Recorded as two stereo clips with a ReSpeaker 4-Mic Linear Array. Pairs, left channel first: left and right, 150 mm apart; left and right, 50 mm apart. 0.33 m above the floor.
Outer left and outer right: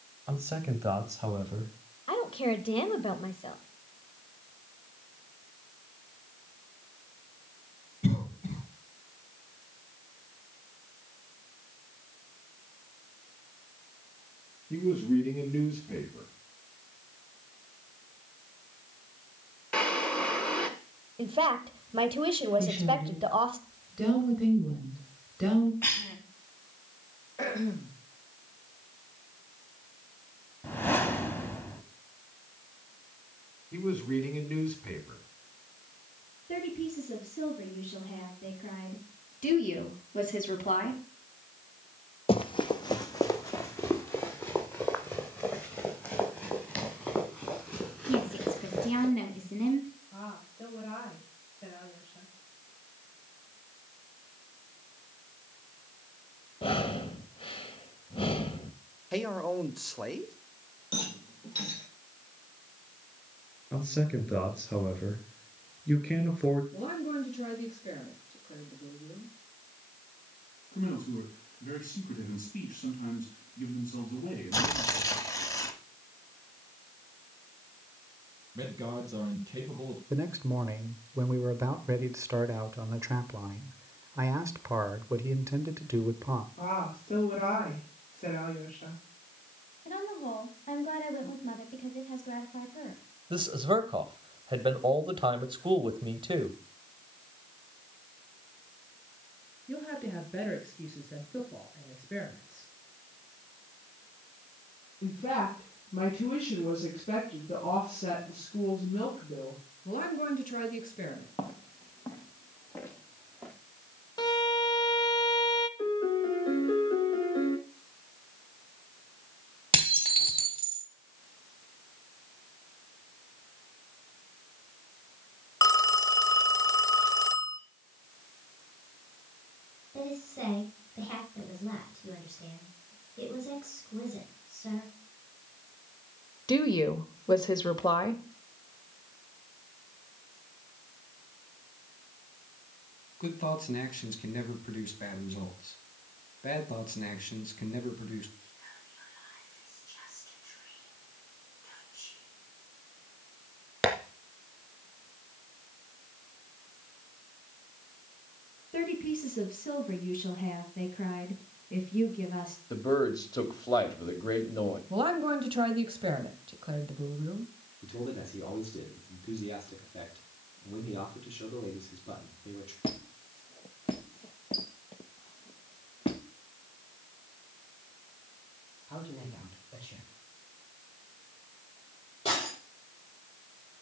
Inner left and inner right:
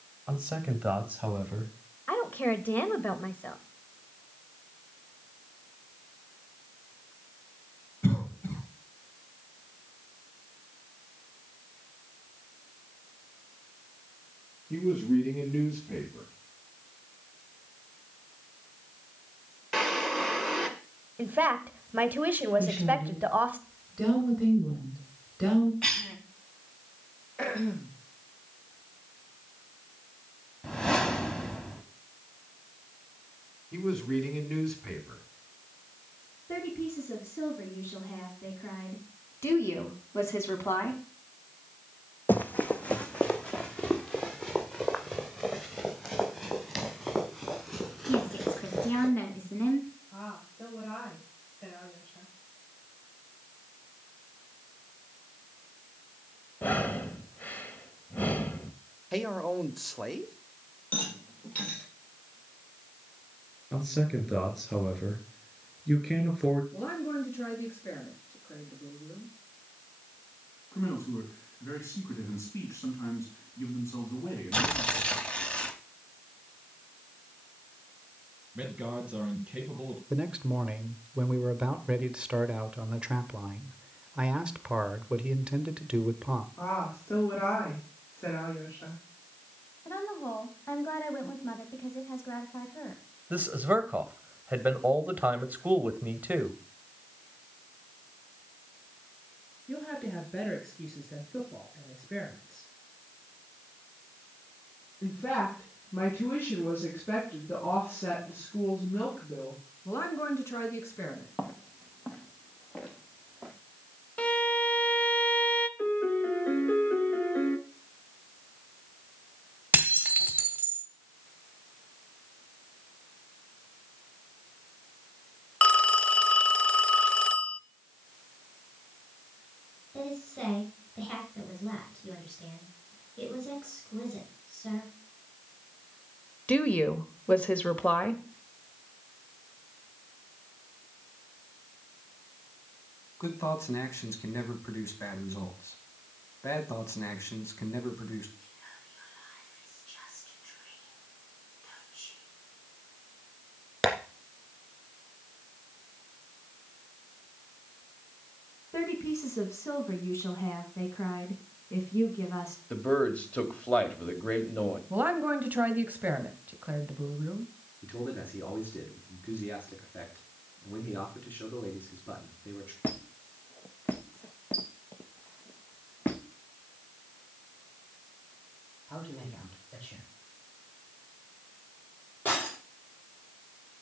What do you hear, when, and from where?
0.3 s a man speaking: 15° right (ahead or behind), 2 m; by 1.7 s 30° right (ahead or behind), 1.7 m
2.1 s a woman speaking: 40° left (ahead or behind), 1.3 m
8.0 s a cough: 50° left (ahead or behind), 4 m
14.7 s a man speaking: 10° left (ahead or behind), 7.5 m
19.7 s a drawer: 5° left (ahead or behind), 1.7 m
21.2 s a woman speaking: 35° right (ahead or behind), 1.1 m
22.6 s a woman speaking: centre (ahead or behind), 3.5 m
25.8 s a cough: 15° left (ahead or behind), 2.5 m
27.4 s throat clearing: 25° left (ahead or behind), 3 m
30.6 s a whoosh: 15° left (ahead or behind), 1.1 m
33.7 s a man speaking: 10° left (ahead or behind), 3.5 m
36.5 s a woman speaking: 50° left (ahead or behind), 5 m
39.4 s a woman speaking: 60° left (ahead or behind), 3.5 m
42.3 s running footsteps: 40° left (ahead or behind), 0.7 m; by 49.1 s 5° left (ahead or behind), 4.5 m
48.1 s a woman speaking: 40° left (ahead or behind), 4 m
50.1 s a woman speaking: 25° left (ahead or behind), 7.5 m
56.6 s breathing: 35° left (ahead or behind), 0.9 m
59.1 s a man speaking: centre (ahead or behind), 0.9 m
60.9 s a rattle: 30° left (ahead or behind), 6 m
63.7 s a man speaking: 10° left (ahead or behind), 4.5 m
66.7 s a woman speaking: 50° left (ahead or behind), 5 m
70.7 s a man speaking: 70° left (ahead or behind), 3.5 m
74.5 s tearing paper: 20° left (ahead or behind), 1.2 m
78.5 s a man speaking: 25° right (ahead or behind), 3 m
80.1 s a man speaking: 20° right (ahead or behind), 1.1 m
86.6 s a woman speaking: 55° left (ahead or behind), 4.5 m
89.8 s a woman speaking: 55° left (ahead or behind), 2 m
93.3 s a man speaking: 35° right (ahead or behind), 1.2 m
99.7 s a woman speaking: 10° left (ahead or behind), 6.5 m
105.0 s a woman speaking: 45° left (ahead or behind), 4.5 m
109.8 s a woman speaking: 65° left (ahead or behind), 3 m
111.4 s footsteps: 30° left (ahead or behind), 3.5 m; by 113.5 s 10° left (ahead or behind), 3 m
114.2 s a violin: 30° left (ahead or behind), 0.7 m
115.8 s a piano: 30° left (ahead or behind), 1.3 m
119.7 s dishes clattering: 35° right (ahead or behind), 1.2 m
125.6 s a phone ringing: 25° left (ahead or behind), 0.6 m
129.9 s a woman speaking: 20° left (ahead or behind), 5 m
136.5 s a woman speaking: 30° left (ahead or behind), 1.1 m
143.2 s a man speaking: 65° left (ahead or behind), 2 m
148.4 s whispering: 20° left (ahead or behind), 4 m
153.8 s tapping: centre (ahead or behind), 3 m
158.7 s a woman speaking: 70° left (ahead or behind), 3.5 m
162.7 s a man speaking: 25° left (ahead or behind), 1.9 m
164.9 s a woman speaking: 35° right (ahead or behind), 1.3 m
167.8 s a man speaking: 40° left (ahead or behind), 4.5 m
172.8 s a squeak: 35° left (ahead or behind), 1.3 m
178.9 s a man speaking: 30° left (ahead or behind), 8.5 m
182.2 s breaking glass: 40° left (ahead or behind), 7 m